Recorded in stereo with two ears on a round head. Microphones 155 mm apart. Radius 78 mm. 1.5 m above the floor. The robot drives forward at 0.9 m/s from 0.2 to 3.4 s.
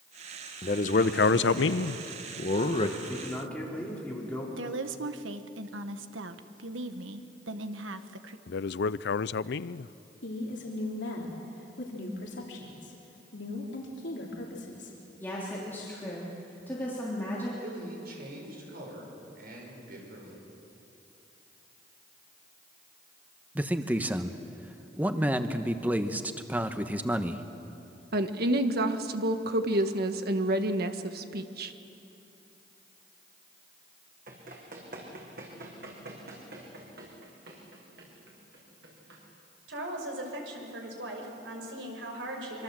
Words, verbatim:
That is where the counters help me. Or if you did not get leave, you would go... There lives more faith in honest doubt, believe me, than in half the... Cr that is where the counters help me. He is a new man, with new perceptions, new and keener purposes. Yes, it was true. To this imaginatively changed color and bitterly. Bethink thee, son, what man can be pleased to part with his money? An inexhaustible copiousness and readiness of speech. Charles's affection for his wife, on seeing how hard she had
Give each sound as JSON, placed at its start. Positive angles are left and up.
{"t": 0.6, "sound": "a man speaking", "side_deg": 40, "distance_m": 1.2}
{"t": 3.0, "sound": "a man speaking", "side_deg": 10, "distance_m": 4.5}
{"t": 4.6, "sound": "a woman speaking", "side_deg": -85, "distance_m": 1.4}
{"t": 8.5, "sound": "a man speaking", "side_deg": 70, "distance_m": 0.5}
{"t": 10.2, "sound": "a woman speaking", "side_deg": 80, "distance_m": 3.0}
{"t": 15.2, "sound": "a woman speaking", "side_deg": 10, "distance_m": 3.5}
{"t": 17.6, "sound": "a man speaking", "side_deg": -60, "distance_m": 7.0}
{"t": 23.6, "sound": "a man speaking", "side_deg": -10, "distance_m": 1.1}
{"t": 28.1, "sound": "a woman speaking", "side_deg": -65, "distance_m": 1.5}
{"t": 34.3, "sound": "running footsteps", "side_deg": -50, "distance_m": 5.0}
{"t": 39.7, "sound": "a woman speaking", "side_deg": -80, "distance_m": 5.0}